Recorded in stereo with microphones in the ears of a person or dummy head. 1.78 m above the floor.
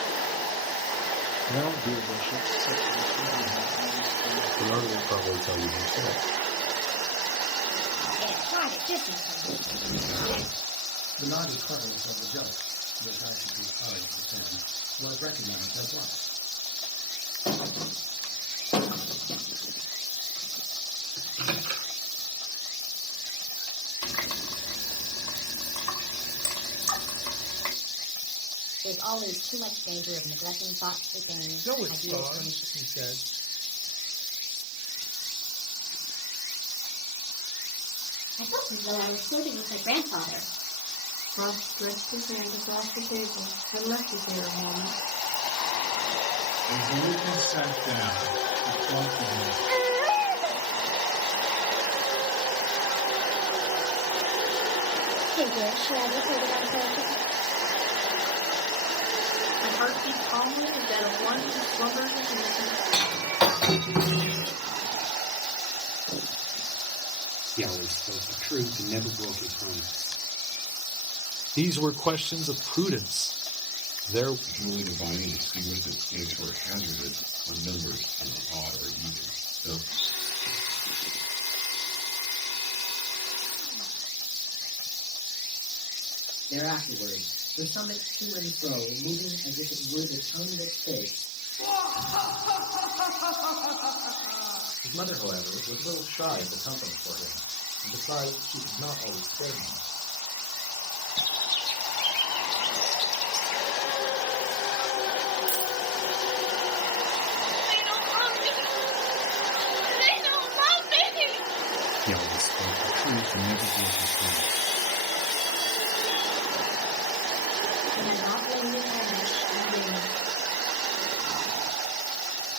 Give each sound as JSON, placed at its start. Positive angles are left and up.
{"t": 1.5, "sound": "a man speaking", "side_deg": 5, "distance_m": 0.6}
{"t": 4.6, "sound": "a man speaking", "side_deg": -30, "distance_m": 0.7}
{"t": 8.2, "sound": "a woman speaking", "side_deg": 35, "distance_m": 1.1}
{"t": 9.7, "sound": "a zipper", "side_deg": 25, "distance_m": 2.5}
{"t": 11.2, "sound": "a man speaking", "side_deg": 60, "distance_m": 1.8}
{"t": 17.4, "sound": "a thud", "side_deg": 30, "distance_m": 1.6}
{"t": 21.2, "sound": "a microwave", "side_deg": -35, "distance_m": 1.0}
{"t": 24.0, "sound": "a running tap", "side_deg": 20, "distance_m": 1.4}
{"t": 28.8, "sound": "a woman speaking", "side_deg": -30, "distance_m": 0.8}
{"t": 31.6, "sound": "a man speaking", "side_deg": -40, "distance_m": 0.6}
{"t": 38.4, "sound": "a woman speaking", "side_deg": 40, "distance_m": 3.0}
{"t": 41.3, "sound": "a woman speaking", "side_deg": 70, "distance_m": 2.5}
{"t": 45.3, "sound": "a ringtone", "side_deg": 45, "distance_m": 5.5}
{"t": 46.7, "sound": "a man speaking", "side_deg": 75, "distance_m": 3.0}
{"t": 49.7, "sound": "a baby crying", "side_deg": 0, "distance_m": 0.5}
{"t": 55.4, "sound": "a woman speaking", "side_deg": -5, "distance_m": 1.2}
{"t": 59.6, "sound": "a woman speaking", "side_deg": 75, "distance_m": 2.5}
{"t": 62.9, "sound": "breaking glass", "side_deg": 10, "distance_m": 3.0}
{"t": 67.6, "sound": "a man speaking", "side_deg": 5, "distance_m": 4.0}
{"t": 71.6, "sound": "a man speaking", "side_deg": 0, "distance_m": 0.6}
{"t": 74.5, "sound": "a man speaking", "side_deg": 5, "distance_m": 4.0}
{"t": 79.9, "sound": "a blender", "side_deg": 65, "distance_m": 1.5}
{"t": 86.5, "sound": "a man speaking", "side_deg": 60, "distance_m": 3.5}
{"t": 91.6, "sound": "laughter", "side_deg": 55, "distance_m": 0.9}
{"t": 94.8, "sound": "a man speaking", "side_deg": 50, "distance_m": 1.4}
{"t": 101.2, "sound": "a bird", "side_deg": 50, "distance_m": 1.0}
{"t": 105.5, "sound": "a dropped coin", "side_deg": 35, "distance_m": 1.7}
{"t": 107.7, "sound": "crying", "side_deg": -5, "distance_m": 0.9}
{"t": 112.1, "sound": "a man speaking", "side_deg": 45, "distance_m": 0.7}
{"t": 113.6, "sound": "a squeak", "side_deg": 60, "distance_m": 3.0}
{"t": 118.0, "sound": "a woman speaking", "side_deg": 65, "distance_m": 1.7}